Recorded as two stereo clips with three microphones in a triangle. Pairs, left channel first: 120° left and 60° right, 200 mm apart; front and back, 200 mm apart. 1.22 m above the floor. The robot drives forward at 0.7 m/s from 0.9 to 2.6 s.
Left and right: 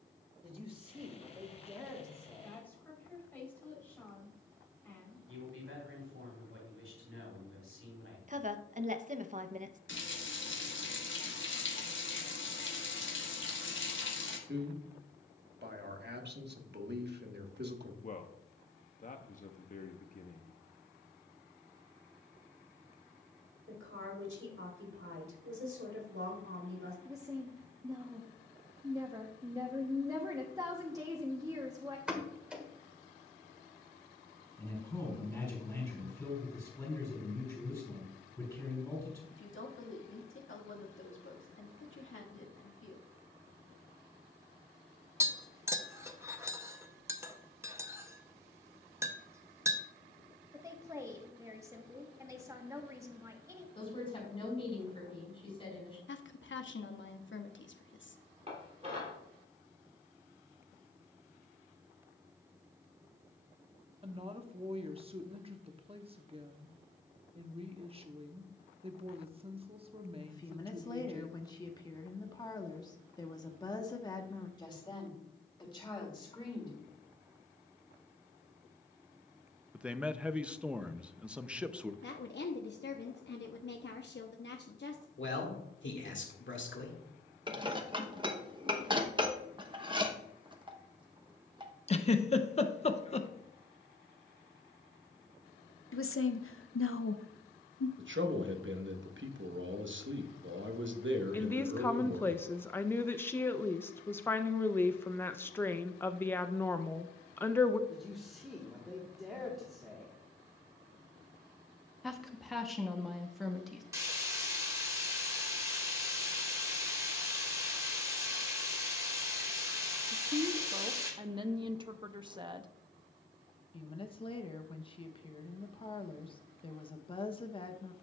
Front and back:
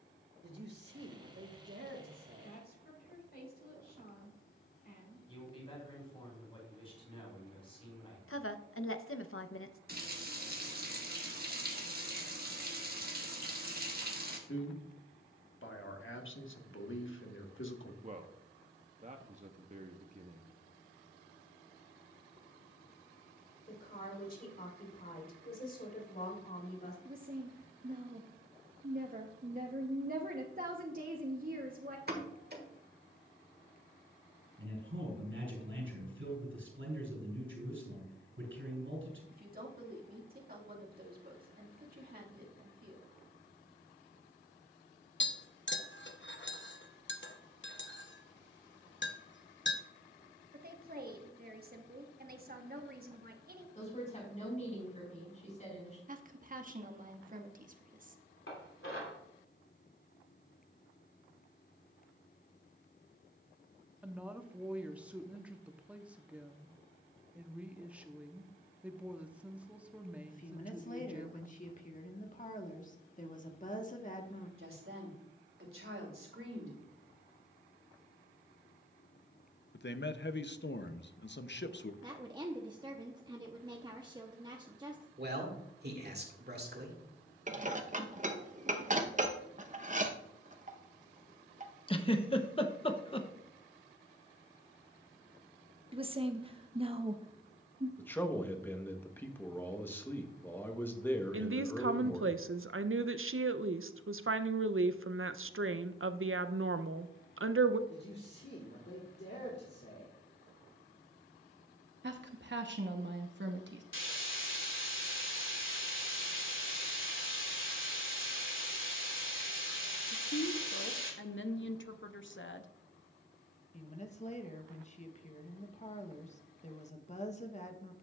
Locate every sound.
0.4 s a man speaking: 145° right, 1.1 m; by 2.6 s 160° right, 2 m
2.4 s a woman speaking: 40° left, 4 m
5.3 s a man speaking: 65° right, 3 m
8.3 s a woman speaking: 5° right, 0.7 m
9.9 s a running tap: 140° left, 1.3 m
14.5 s a man speaking: 20° right, 1.3 m
18.0 s a man speaking: 145° left, 0.6 m
23.7 s a woman speaking: 45° right, 4 m
27.1 s a woman speaking: 130° right, 0.8 m
32.1 s a pop: 145° right, 1.5 m
34.6 s a man speaking: 165° right, 3.5 m
39.3 s a woman speaking: 135° left, 1.8 m
45.2 s tapping: 15° left, 0.7 m
50.5 s a woman speaking: 135° right, 1.2 m
53.8 s a woman speaking: 55° left, 4 m
56.1 s a woman speaking: 135° left, 0.9 m
58.5 s dishes clattering: straight ahead, 3 m
64.0 s a woman speaking: 100° right, 0.7 m
70.3 s a woman speaking: 50° left, 1.1 m
74.6 s a woman speaking: 170° right, 3 m
79.7 s a man speaking: 25° left, 0.6 m
82.0 s a woman speaking: 115° left, 0.7 m
85.2 s a man speaking: 145° left, 1.9 m
87.5 s dishes clattering: 125° right, 0.8 m
91.9 s a giggle: 60° left, 0.7 m
95.9 s a woman speaking: 120° left, 0.6 m
98.0 s a man speaking: 80° right, 1.0 m
101.3 s a woman speaking: 160° right, 0.5 m
107.9 s a man speaking: 30° left, 1.4 m
112.0 s a woman speaking: 150° right, 0.8 m
113.9 s frying: 15° left, 2.0 m
120.1 s a woman speaking: 10° left, 0.7 m
123.7 s a woman speaking: 55° left, 0.8 m